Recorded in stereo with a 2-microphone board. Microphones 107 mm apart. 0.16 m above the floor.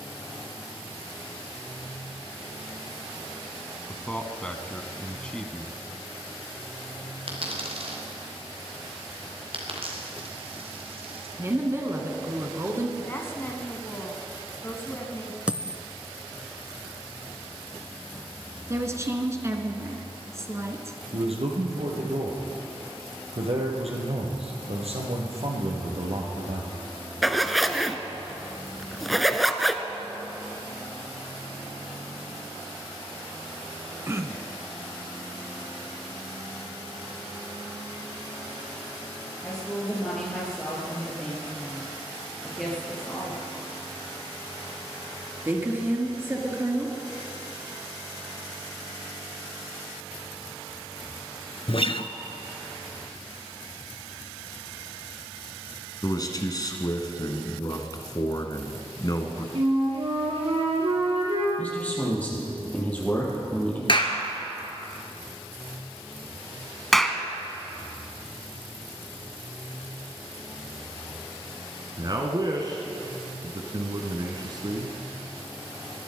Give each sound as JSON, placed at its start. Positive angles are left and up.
{"t": 3.9, "sound": "a man speaking", "side_deg": 10, "distance_m": 1.1}
{"t": 7.3, "sound": "a dropped coin", "side_deg": -60, "distance_m": 4.0}
{"t": 11.4, "sound": "a woman speaking", "side_deg": -25, "distance_m": 2.0}
{"t": 13.0, "sound": "a woman speaking", "side_deg": 25, "distance_m": 1.5}
{"t": 15.5, "sound": "a dropped coin", "side_deg": -10, "distance_m": 0.5}
{"t": 18.7, "sound": "a woman speaking", "side_deg": -25, "distance_m": 1.7}
{"t": 21.1, "sound": "a man speaking", "side_deg": -75, "distance_m": 4.0}
{"t": 27.2, "sound": "a zipper", "side_deg": 0, "distance_m": 0.9}
{"t": 34.0, "sound": "throat clearing", "side_deg": -25, "distance_m": 0.9}
{"t": 39.4, "sound": "a woman speaking", "side_deg": 0, "distance_m": 3.5}
{"t": 45.5, "sound": "a woman speaking", "side_deg": -20, "distance_m": 2.5}
{"t": 51.7, "sound": "a guitar", "side_deg": 60, "distance_m": 0.6}
{"t": 56.0, "sound": "a man speaking", "side_deg": 35, "distance_m": 1.6}
{"t": 59.5, "sound": "a flute", "side_deg": -65, "distance_m": 3.5}
{"t": 61.6, "sound": "a man speaking", "side_deg": 15, "distance_m": 5.0}
{"t": 63.9, "sound": "a clap", "side_deg": 55, "distance_m": 1.8}
{"t": 66.9, "sound": "a clap", "side_deg": 0, "distance_m": 1.2}
{"t": 72.0, "sound": "a man speaking", "side_deg": -40, "distance_m": 1.5}